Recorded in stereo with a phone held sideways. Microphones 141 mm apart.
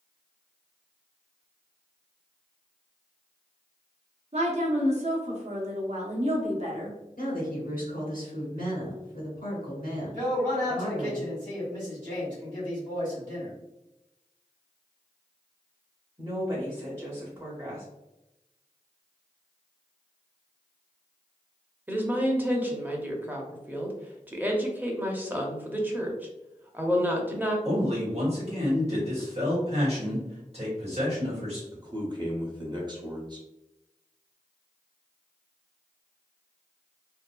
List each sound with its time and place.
4.3 s a woman speaking: 50° right (ahead or behind), 0.8 m
7.2 s a woman speaking: 70° left (ahead or behind), 1.1 m
10.1 s a man speaking: 70° right (ahead or behind), 1.6 m
16.2 s a woman speaking: 20° right (ahead or behind), 0.6 m
21.9 s a woman speaking: 15° right (ahead or behind), 0.6 m
27.6 s a man speaking: 50° right (ahead or behind), 1.3 m
31.7 s a man speaking: 30° right (ahead or behind), 0.7 m